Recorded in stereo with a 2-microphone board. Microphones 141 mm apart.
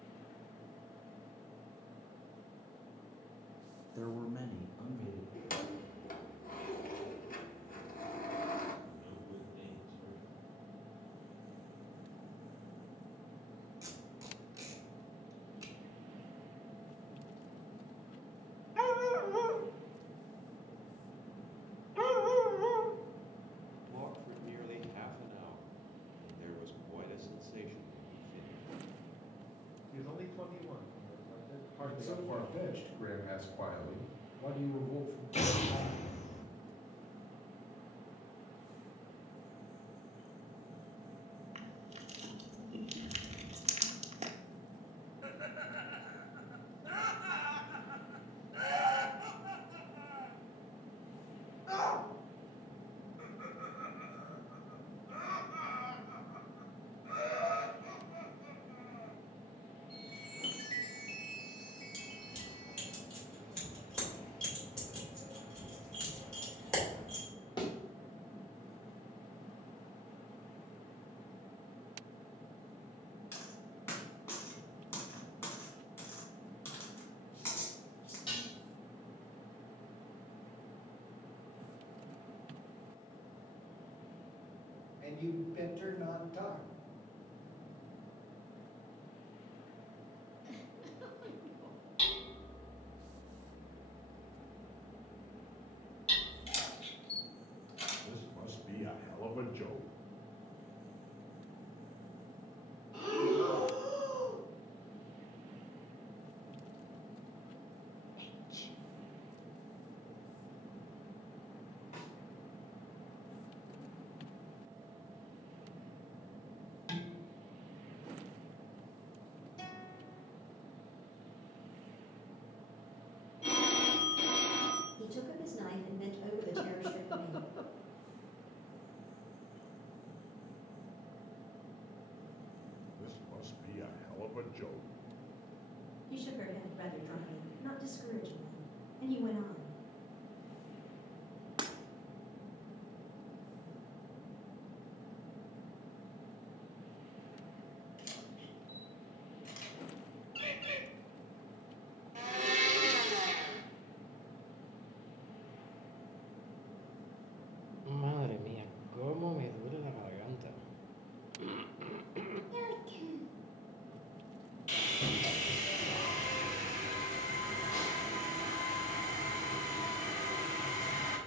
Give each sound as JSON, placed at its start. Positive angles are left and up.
{"t": 4.0, "sound": "a man speaking", "side_deg": -25, "distance_m": 0.5}
{"t": 5.3, "sound": "keys jangling", "side_deg": 75, "distance_m": 0.8}
{"t": 8.9, "sound": "a man speaking", "side_deg": 50, "distance_m": 2.5}
{"t": 13.8, "sound": "tape being pulled", "side_deg": -20, "distance_m": 1.1}
{"t": 18.8, "sound": "a dog barking", "side_deg": 0, "distance_m": 0.8}
{"t": 23.7, "sound": "a man speaking", "side_deg": -65, "distance_m": 0.8}
{"t": 29.9, "sound": "a man speaking", "side_deg": 10, "distance_m": 0.8}
{"t": 31.8, "sound": "a man speaking", "side_deg": 65, "distance_m": 2.0}
{"t": 35.3, "sound": "an explosion", "side_deg": 50, "distance_m": 0.6}
{"t": 41.5, "sound": "crushing", "side_deg": -50, "distance_m": 0.7}
{"t": 45.2, "sound": "laughter", "side_deg": -25, "distance_m": 1.3}
{"t": 51.7, "sound": "a shout", "side_deg": 20, "distance_m": 1.0}
{"t": 53.2, "sound": "laughter", "side_deg": 35, "distance_m": 2.5}
{"t": 59.9, "sound": "a chime", "side_deg": 35, "distance_m": 2.0}
{"t": 61.9, "sound": "keys jangling", "side_deg": 5, "distance_m": 3.0}
{"t": 67.6, "sound": "a thud", "side_deg": 35, "distance_m": 1.5}
{"t": 73.3, "sound": "a dropped coin", "side_deg": 15, "distance_m": 2.5}
{"t": 78.3, "sound": "dishes clattering", "side_deg": 35, "distance_m": 2.0}
{"t": 85.0, "sound": "a man speaking", "side_deg": 70, "distance_m": 2.5}
{"t": 90.4, "sound": "a giggle", "side_deg": 0, "distance_m": 1.3}
{"t": 92.0, "sound": "hammering", "side_deg": 50, "distance_m": 3.0}
{"t": 96.5, "sound": "a camera shutter", "side_deg": 45, "distance_m": 1.7}
{"t": 98.0, "sound": "a man speaking", "side_deg": 20, "distance_m": 1.5}
{"t": 102.9, "sound": "breathing", "side_deg": 30, "distance_m": 3.5}
{"t": 108.2, "sound": "whispering", "side_deg": 25, "distance_m": 0.6}
{"t": 111.9, "sound": "a snare drum", "side_deg": 55, "distance_m": 3.0}
{"t": 116.9, "sound": "dishes clattering", "side_deg": 25, "distance_m": 1.3}
{"t": 119.6, "sound": "a guitar", "side_deg": 30, "distance_m": 3.0}
{"t": 123.4, "sound": "a phone ringing", "side_deg": 45, "distance_m": 1.5}
{"t": 125.0, "sound": "a woman speaking", "side_deg": 50, "distance_m": 2.5}
{"t": 126.4, "sound": "laughter", "side_deg": 30, "distance_m": 0.9}
{"t": 133.0, "sound": "a man speaking", "side_deg": 20, "distance_m": 0.6}
{"t": 136.1, "sound": "a woman speaking", "side_deg": 35, "distance_m": 2.5}
{"t": 141.6, "sound": "breaking glass", "side_deg": -30, "distance_m": 0.6}
{"t": 148.0, "sound": "a camera shutter", "side_deg": 75, "distance_m": 1.5}
{"t": 150.3, "sound": "a bird", "side_deg": -40, "distance_m": 0.7}
{"t": 152.2, "sound": "a blender", "side_deg": -60, "distance_m": 1.0}
{"t": 157.8, "sound": "a cough", "side_deg": -60, "distance_m": 0.6}
{"t": 162.5, "sound": "a child speaking", "side_deg": -55, "distance_m": 1.0}
{"t": 164.7, "sound": "sawing", "side_deg": 60, "distance_m": 1.4}